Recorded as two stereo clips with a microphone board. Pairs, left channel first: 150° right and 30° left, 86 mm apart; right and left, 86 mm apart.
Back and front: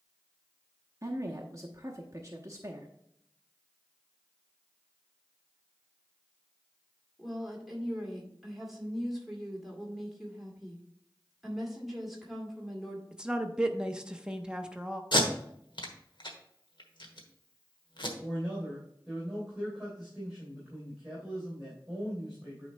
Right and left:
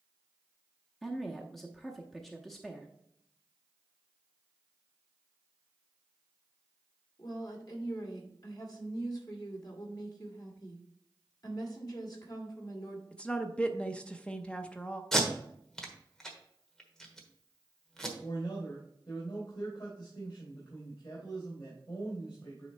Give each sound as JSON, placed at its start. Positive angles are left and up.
{"t": 1.0, "sound": "a woman speaking", "azimuth_deg": -5, "distance_m": 0.8}
{"t": 7.2, "sound": "a woman speaking", "azimuth_deg": -60, "distance_m": 2.0}
{"t": 13.1, "sound": "a woman speaking", "azimuth_deg": -35, "distance_m": 0.6}
{"t": 15.1, "sound": "tape being pulled", "azimuth_deg": -175, "distance_m": 1.2}
{"t": 18.2, "sound": "a man speaking", "azimuth_deg": -55, "distance_m": 3.0}